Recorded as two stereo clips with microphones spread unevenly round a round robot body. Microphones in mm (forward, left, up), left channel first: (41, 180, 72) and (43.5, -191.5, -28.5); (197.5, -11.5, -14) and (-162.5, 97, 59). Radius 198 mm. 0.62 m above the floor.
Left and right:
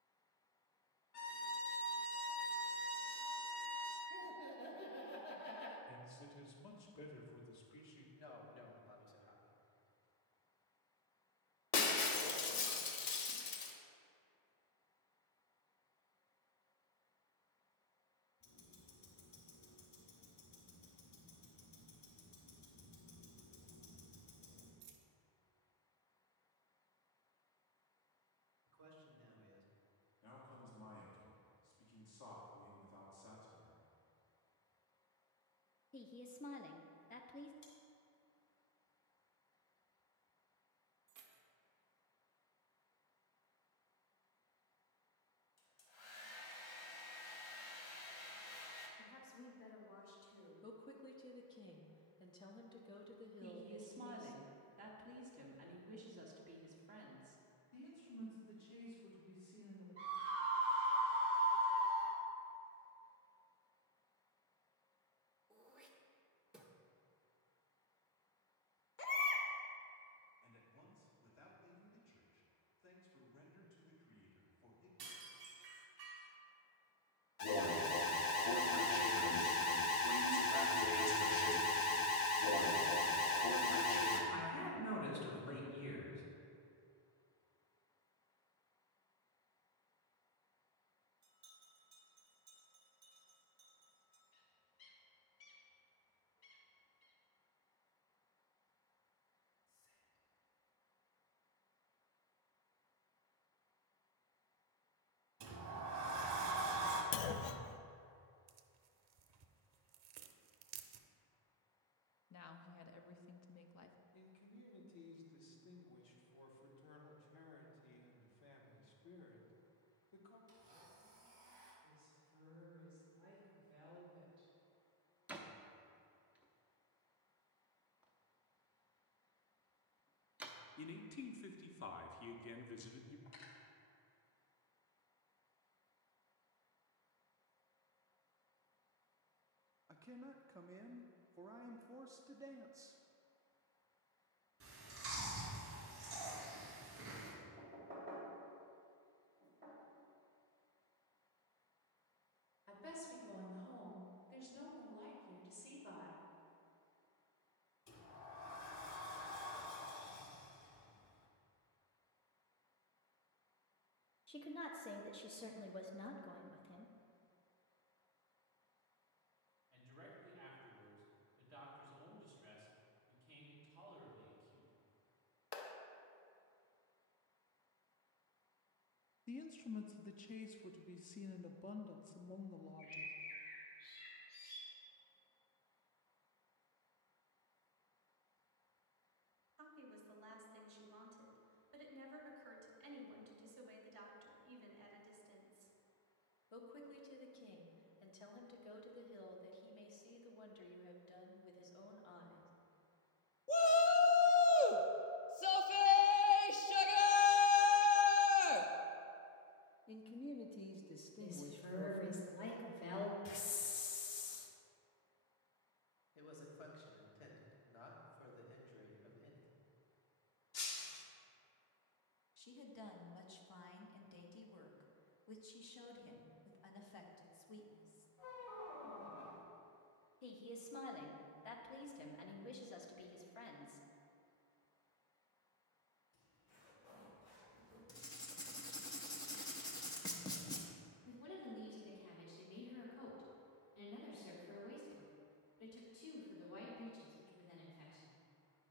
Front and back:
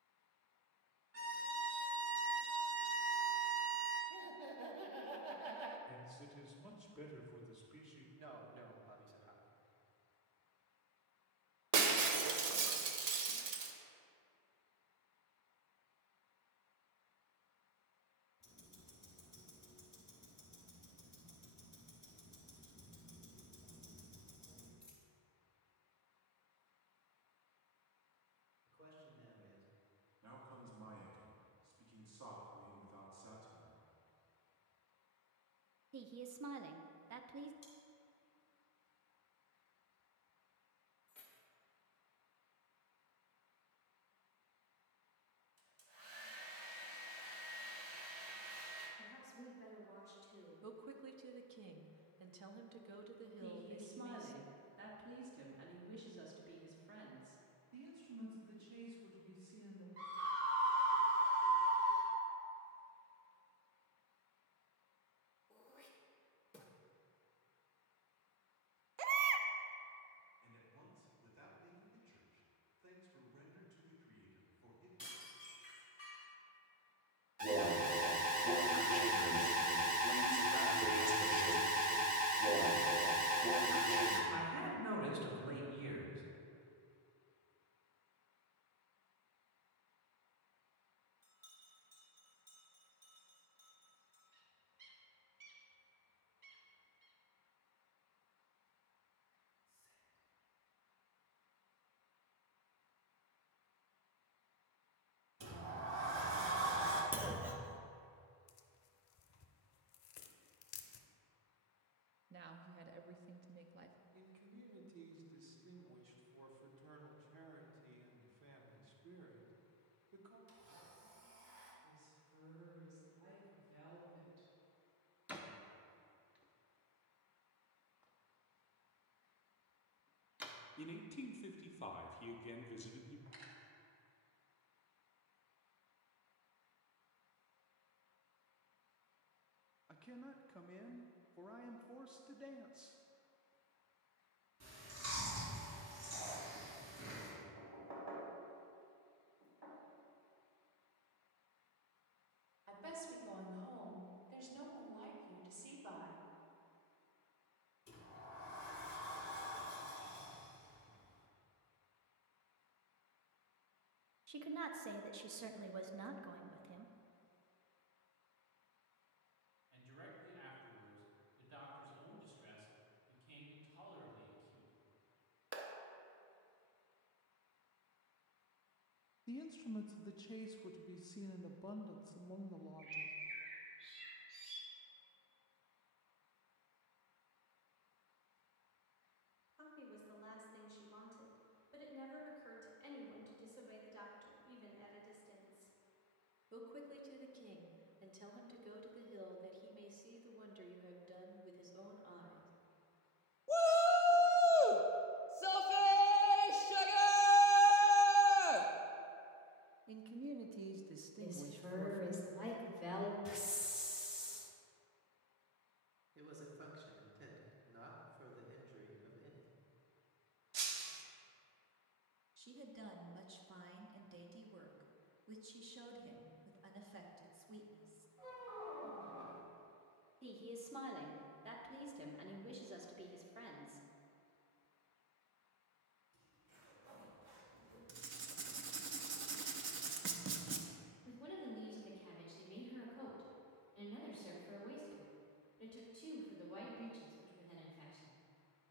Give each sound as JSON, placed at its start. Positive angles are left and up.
{"t": 1.1, "sound": "a violin", "azimuth_deg": 110, "distance_m": 1.5}
{"t": 4.1, "sound": "laughter", "azimuth_deg": 160, "distance_m": 1.4}
{"t": 5.9, "sound": "a man speaking", "azimuth_deg": 65, "distance_m": 1.7}
{"t": 8.2, "sound": "a man speaking", "azimuth_deg": 125, "distance_m": 1.4}
{"t": 11.7, "sound": "breaking glass", "azimuth_deg": 125, "distance_m": 0.9}
{"t": 18.4, "sound": "ticking", "azimuth_deg": 70, "distance_m": 3.0}
{"t": 24.8, "sound": "a dropped coin", "azimuth_deg": -110, "distance_m": 1.0}
{"t": 28.7, "sound": "a man speaking", "azimuth_deg": -125, "distance_m": 1.9}
{"t": 30.2, "sound": "a man speaking", "azimuth_deg": 120, "distance_m": 1.6}
{"t": 35.9, "sound": "a woman speaking", "azimuth_deg": 165, "distance_m": 0.6}
{"t": 37.6, "sound": "chewing", "azimuth_deg": 50, "distance_m": 2.0}
{"t": 41.1, "sound": "keys jangling", "azimuth_deg": -95, "distance_m": 0.9}
{"t": 45.6, "sound": "a hair dryer", "azimuth_deg": 110, "distance_m": 1.8}
{"t": 49.0, "sound": "a woman speaking", "azimuth_deg": 60, "distance_m": 3.0}
{"t": 50.6, "sound": "a woman speaking", "azimuth_deg": 180, "distance_m": 0.8}
{"t": 53.4, "sound": "a woman speaking", "azimuth_deg": -135, "distance_m": 1.4}
{"t": 57.7, "sound": "a woman speaking", "azimuth_deg": 135, "distance_m": 1.9}
{"t": 60.0, "sound": "a scream", "azimuth_deg": -160, "distance_m": 3.0}
{"t": 65.5, "sound": "throat clearing", "azimuth_deg": -60, "distance_m": 1.0}
{"t": 69.0, "sound": "a baby crying", "azimuth_deg": 150, "distance_m": 0.6}
{"t": 70.4, "sound": "a man speaking", "azimuth_deg": 120, "distance_m": 3.5}
{"t": 75.0, "sound": "dishes clattering", "azimuth_deg": -115, "distance_m": 3.5}
{"t": 77.4, "sound": "an alarm", "azimuth_deg": 90, "distance_m": 1.3}
{"t": 84.3, "sound": "a man speaking", "azimuth_deg": 140, "distance_m": 2.5}
{"t": 91.2, "sound": "a bell", "azimuth_deg": -125, "distance_m": 1.8}
{"t": 94.3, "sound": "a bird", "azimuth_deg": 120, "distance_m": 1.4}
{"t": 99.7, "sound": "whispering", "azimuth_deg": 75, "distance_m": 3.0}
{"t": 105.4, "sound": "a sliding door", "azimuth_deg": -140, "distance_m": 1.0}
{"t": 107.1, "sound": "a clunk", "azimuth_deg": 75, "distance_m": 0.6}
{"t": 108.5, "sound": "tearing paper", "azimuth_deg": -55, "distance_m": 0.6}
{"t": 112.3, "sound": "a woman speaking", "azimuth_deg": 110, "distance_m": 0.6}
{"t": 114.1, "sound": "a man speaking", "azimuth_deg": 125, "distance_m": 1.5}
{"t": 120.5, "sound": "a blender", "azimuth_deg": -165, "distance_m": 1.9}
{"t": 121.8, "sound": "a woman speaking", "azimuth_deg": -160, "distance_m": 3.0}
{"t": 125.3, "sound": "a door slam", "azimuth_deg": -85, "distance_m": 0.7}
{"t": 130.8, "sound": "a man speaking", "azimuth_deg": 35, "distance_m": 0.8}
{"t": 133.3, "sound": "cutlery clinking", "azimuth_deg": 105, "distance_m": 1.5}
{"t": 139.9, "sound": "a man speaking", "azimuth_deg": -85, "distance_m": 0.6}
{"t": 144.6, "sound": "chewing", "azimuth_deg": -145, "distance_m": 3.5}
{"t": 147.4, "sound": "knocking", "azimuth_deg": -160, "distance_m": 3.0}
{"t": 152.7, "sound": "a woman speaking", "azimuth_deg": 160, "distance_m": 2.5}
{"t": 157.9, "sound": "a sliding door", "azimuth_deg": 40, "distance_m": 1.7}
{"t": 164.3, "sound": "a woman speaking", "azimuth_deg": 180, "distance_m": 0.7}
{"t": 169.7, "sound": "a man speaking", "azimuth_deg": -165, "distance_m": 3.0}
{"t": 175.5, "sound": "a clap", "azimuth_deg": 105, "distance_m": 0.8}
{"t": 179.3, "sound": "a woman speaking", "azimuth_deg": 15, "distance_m": 0.5}
{"t": 182.8, "sound": "a bird", "azimuth_deg": 140, "distance_m": 3.0}
{"t": 189.6, "sound": "a woman speaking", "azimuth_deg": -110, "distance_m": 2.0}
{"t": 196.5, "sound": "a woman speaking", "azimuth_deg": 90, "distance_m": 1.4}
{"t": 203.5, "sound": "a shout", "azimuth_deg": 15, "distance_m": 0.5}
{"t": 209.9, "sound": "a man speaking", "azimuth_deg": 180, "distance_m": 0.6}
{"t": 211.2, "sound": "a woman speaking", "azimuth_deg": 70, "distance_m": 1.8}
{"t": 213.2, "sound": "a hiss", "azimuth_deg": 75, "distance_m": 0.9}
{"t": 216.2, "sound": "a man speaking", "azimuth_deg": 95, "distance_m": 1.2}
{"t": 220.5, "sound": "breaking glass", "azimuth_deg": 150, "distance_m": 1.0}
{"t": 222.4, "sound": "a woman speaking", "azimuth_deg": 105, "distance_m": 1.1}
{"t": 228.2, "sound": "a squeak", "azimuth_deg": 80, "distance_m": 1.8}
{"t": 230.2, "sound": "a woman speaking", "azimuth_deg": 85, "distance_m": 1.4}
{"t": 236.1, "sound": "a zipper", "azimuth_deg": 125, "distance_m": 3.0}
{"t": 237.9, "sound": "writing", "azimuth_deg": -170, "distance_m": 0.7}
{"t": 241.1, "sound": "a woman speaking", "azimuth_deg": 65, "distance_m": 2.0}